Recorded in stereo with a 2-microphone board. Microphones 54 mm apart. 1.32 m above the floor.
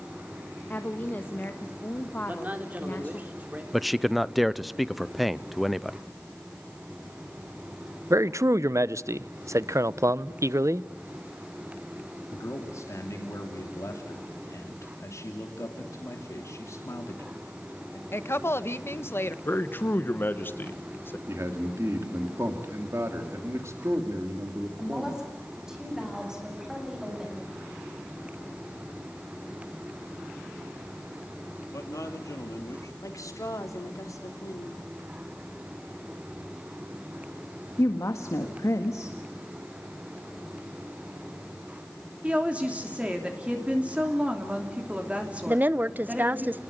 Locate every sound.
0.7 s a woman speaking: 35° left (ahead or behind), 1.5 m
2.3 s a man speaking: 25° right (ahead or behind), 3 m
3.7 s a man speaking: centre (ahead or behind), 0.5 m
8.1 s a man speaking: 60° right (ahead or behind), 0.6 m
12.3 s a man speaking: 60° left (ahead or behind), 3 m
18.1 s a woman speaking: 45° left (ahead or behind), 1.2 m
19.4 s a man speaking: 35° left (ahead or behind), 1.5 m
21.3 s a man speaking: 55° right (ahead or behind), 3 m
24.8 s a woman speaking: 10° right (ahead or behind), 7.5 m
31.7 s a man speaking: 70° left (ahead or behind), 3 m
33.0 s a woman speaking: 70° left (ahead or behind), 4 m
37.8 s a woman speaking: 60° left (ahead or behind), 1.6 m
42.2 s a woman speaking: 25° right (ahead or behind), 3 m
45.5 s a woman speaking: 30° right (ahead or behind), 0.7 m